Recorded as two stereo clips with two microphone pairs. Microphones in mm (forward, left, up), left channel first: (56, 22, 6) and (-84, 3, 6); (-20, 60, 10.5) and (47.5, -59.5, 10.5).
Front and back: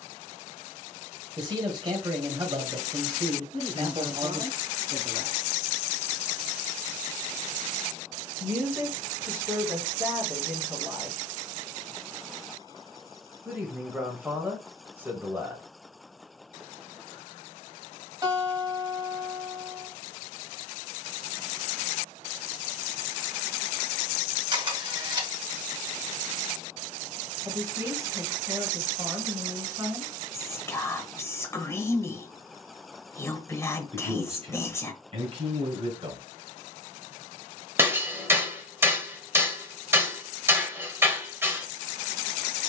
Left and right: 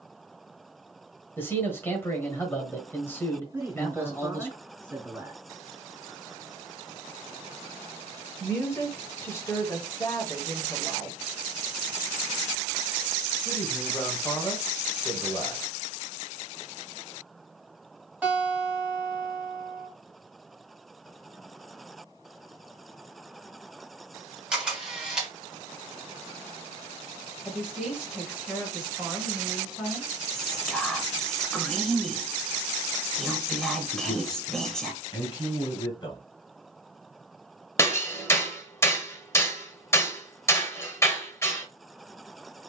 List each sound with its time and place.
1.4 s a man speaking: straight behind, 1.1 m
3.5 s a man speaking: 125° right, 2.5 m
8.4 s a woman speaking: 145° left, 1.3 m
13.4 s a man speaking: 135° left, 1.0 m
18.2 s a guitar: 130° right, 1.4 m
24.5 s a camera shutter: 140° right, 2 m
27.4 s a woman speaking: 135° right, 1.6 m
30.3 s whispering: 40° left, 0.9 m
33.9 s a man speaking: 160° left, 1.7 m
37.8 s hammering: 150° left, 0.9 m